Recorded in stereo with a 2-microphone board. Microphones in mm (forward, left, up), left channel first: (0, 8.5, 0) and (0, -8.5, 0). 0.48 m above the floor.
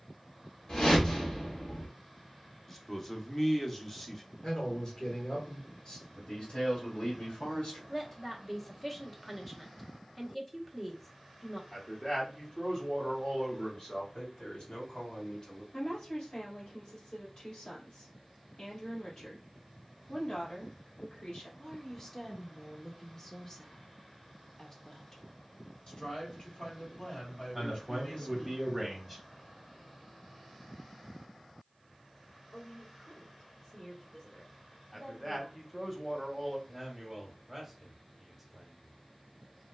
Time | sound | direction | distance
0.7 | a whoosh | 60° left (ahead or behind) | 1.7 m
2.7 | a man speaking | 20° left (ahead or behind) | 0.7 m
4.4 | a man speaking | 55° left (ahead or behind) | 1.2 m
6.2 | a man speaking | 70° left (ahead or behind) | 2 m
7.9 | a woman speaking | 10° left (ahead or behind) | 0.8 m
11.7 | a man speaking | 35° left (ahead or behind) | 1.5 m
14.1 | a man speaking | 70° left (ahead or behind) | 2 m
15.7 | a woman speaking | 60° left (ahead or behind) | 1.7 m
21.6 | a woman speaking | 25° left (ahead or behind) | 0.8 m
25.9 | a man speaking | 60° left (ahead or behind) | 2.5 m
27.6 | a man speaking | 10° left (ahead or behind) | 1.1 m
32.5 | a woman speaking | 60° left (ahead or behind) | 1.3 m
34.9 | a man speaking | 5° left (ahead or behind) | 0.9 m
36.7 | a man speaking | 5° right (ahead or behind) | 1.3 m